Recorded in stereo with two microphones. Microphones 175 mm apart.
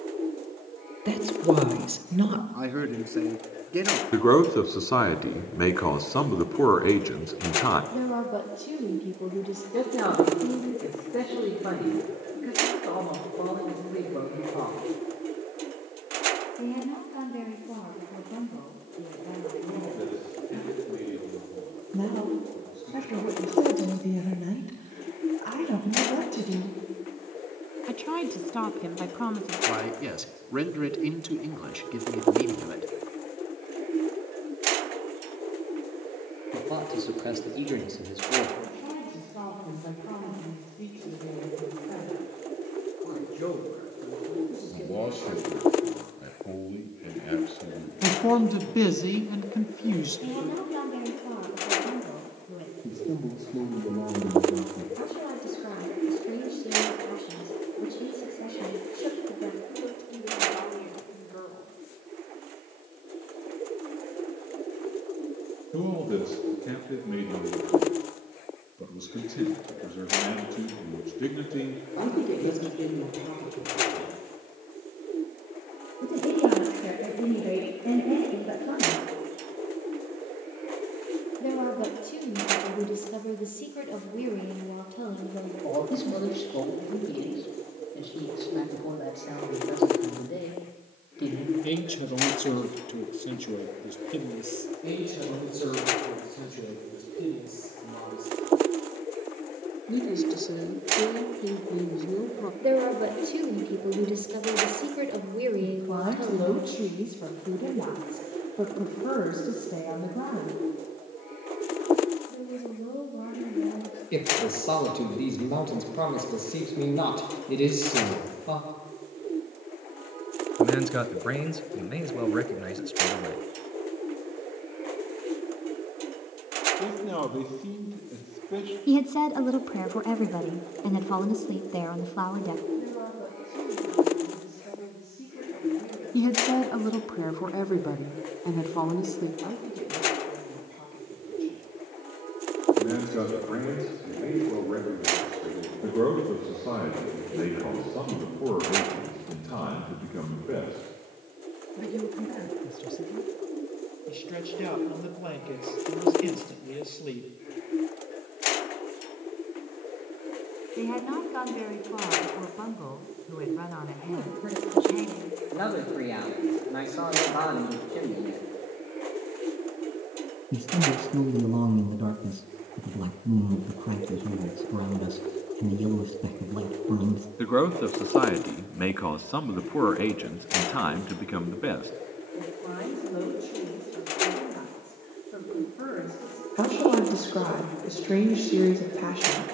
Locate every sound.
1.1 s a woman speaking: 35° right (ahead or behind), 1.9 m
2.5 s a man speaking: 15° right (ahead or behind), 1.3 m
4.1 s a man speaking: 20° left (ahead or behind), 1.1 m
7.9 s a woman speaking: 40° left (ahead or behind), 5.5 m
9.7 s a man speaking: 80° left, 9.5 m
16.6 s a woman speaking: 65° left (ahead or behind), 4 m
19.6 s a man speaking: 85° left, 9.5 m
21.9 s a woman speaking: 40° left (ahead or behind), 7 m
27.9 s a woman speaking: 5° left (ahead or behind), 1.1 m
29.7 s a man speaking: 5° right (ahead or behind), 1.4 m
36.5 s a man speaking: 20° right (ahead or behind), 2.5 m
38.6 s a woman speaking: 70° left (ahead or behind), 6.5 m
43.0 s a man speaking: 35° left (ahead or behind), 8.5 m
44.7 s a man speaking: 35° left (ahead or behind), 2.5 m
48.0 s a man speaking: 20° left (ahead or behind), 1.0 m
50.2 s a woman speaking: 40° left (ahead or behind), 5.5 m
52.8 s a man speaking: 20° left (ahead or behind), 4 m
55.0 s a woman speaking: 60° left (ahead or behind), 6 m
59.7 s a woman speaking: 60° left (ahead or behind), 4 m
65.7 s a man speaking: 20° left (ahead or behind), 3 m
72.0 s a woman speaking: 45° left (ahead or behind), 9 m
76.0 s a woman speaking: 50° left (ahead or behind), 8 m
81.4 s a woman speaking: 50° left (ahead or behind), 5 m
85.6 s a man speaking: 75° left (ahead or behind), 6 m
91.6 s a man speaking: 45° left (ahead or behind), 1.8 m
94.8 s a man speaking: 60° left (ahead or behind), 8 m
99.9 s a woman speaking: 25° left (ahead or behind), 1.3 m
102.6 s a woman speaking: 30° right (ahead or behind), 3 m
105.6 s a woman speaking: 25° left (ahead or behind), 5 m
112.3 s a woman speaking: 35° left (ahead or behind), 6.5 m
114.1 s a man speaking: 60° left (ahead or behind), 4.5 m
120.6 s a man speaking: 5° left (ahead or behind), 1.2 m
126.8 s a man speaking: 5° right (ahead or behind), 4 m
128.9 s a woman speaking: 20° left (ahead or behind), 1.1 m
132.8 s a woman speaking: 75° left (ahead or behind), 7 m
136.1 s a woman speaking: 20° left (ahead or behind), 1.1 m
139.4 s a woman speaking: 25° left (ahead or behind), 8 m
142.8 s a man speaking: 5° left (ahead or behind), 5.5 m
145.8 s a man speaking: 20° left (ahead or behind), 7 m
151.8 s a woman speaking: 25° left (ahead or behind), 2.5 m
154.1 s a man speaking: 55° left (ahead or behind), 3.5 m
160.8 s a woman speaking: 10° left (ahead or behind), 1.5 m
164.1 s a woman speaking: 5° right (ahead or behind), 3.5 m
165.5 s a man speaking: 15° left (ahead or behind), 7 m
170.5 s a man speaking: 30° right (ahead or behind), 1.7 m
177.4 s a man speaking: 10° left (ahead or behind), 1.1 m
182.3 s a woman speaking: 75° left (ahead or behind), 8.5 m
186.6 s a woman speaking: 35° left (ahead or behind), 6.5 m